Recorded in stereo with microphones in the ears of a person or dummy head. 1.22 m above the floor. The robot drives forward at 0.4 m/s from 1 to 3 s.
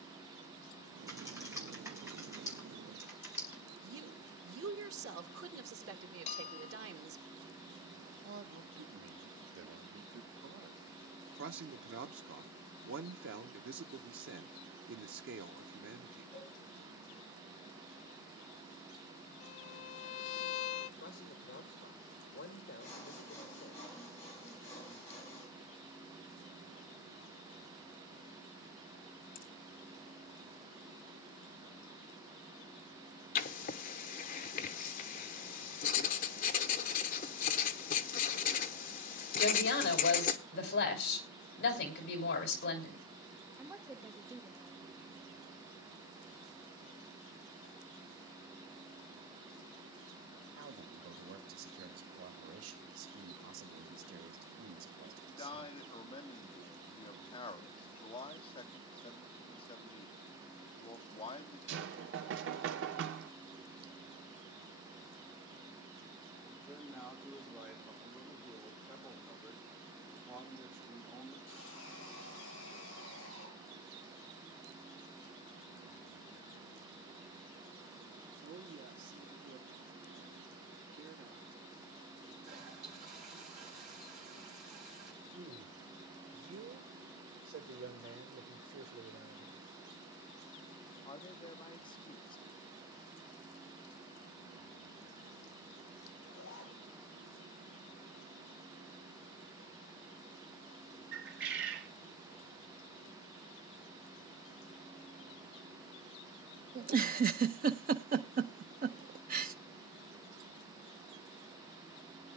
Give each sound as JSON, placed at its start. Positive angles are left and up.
{"t": 1.0, "sound": "typing on a keyboard", "side_deg": -15, "distance_m": 2.5}
{"t": 3.8, "sound": "a woman speaking", "side_deg": -80, "distance_m": 1.9}
{"t": 6.3, "sound": "a bell", "side_deg": 35, "distance_m": 0.7}
{"t": 8.2, "sound": "a man speaking", "side_deg": -80, "distance_m": 1.4}
{"t": 11.4, "sound": "a man speaking", "side_deg": -70, "distance_m": 0.8}
{"t": 16.3, "sound": "a cowbell", "side_deg": 10, "distance_m": 8.0}
{"t": 19.4, "sound": "a violin", "side_deg": 75, "distance_m": 0.7}
{"t": 21.0, "sound": "a man speaking", "side_deg": 60, "distance_m": 1.6}
{"t": 22.8, "sound": "sawing", "side_deg": 10, "distance_m": 5.5}
{"t": 29.4, "sound": "a finger snap", "side_deg": 45, "distance_m": 1.3}
{"t": 33.4, "sound": "writing", "side_deg": 40, "distance_m": 0.8}
{"t": 39.4, "sound": "a woman speaking", "side_deg": 55, "distance_m": 3.0}
{"t": 43.6, "sound": "a woman speaking", "side_deg": -15, "distance_m": 0.6}
{"t": 50.5, "sound": "a man speaking", "side_deg": -80, "distance_m": 1.8}
{"t": 55.3, "sound": "a man speaking", "side_deg": 25, "distance_m": 1.3}
{"t": 61.7, "sound": "knocking", "side_deg": -70, "distance_m": 0.7}
{"t": 66.5, "sound": "a man speaking", "side_deg": -5, "distance_m": 2.5}
{"t": 71.5, "sound": "sawing", "side_deg": 70, "distance_m": 7.0}
{"t": 78.4, "sound": "a man speaking", "side_deg": -70, "distance_m": 1.6}
{"t": 82.4, "sound": "a toilet flushing", "side_deg": -45, "distance_m": 3.0}
{"t": 85.2, "sound": "a man speaking", "side_deg": -75, "distance_m": 2.0}
{"t": 91.0, "sound": "a man speaking", "side_deg": 25, "distance_m": 0.8}
{"t": 96.2, "sound": "a zipper", "side_deg": 55, "distance_m": 5.5}
{"t": 101.1, "sound": "a bird", "side_deg": -60, "distance_m": 1.5}
{"t": 106.8, "sound": "a giggle", "side_deg": -50, "distance_m": 0.7}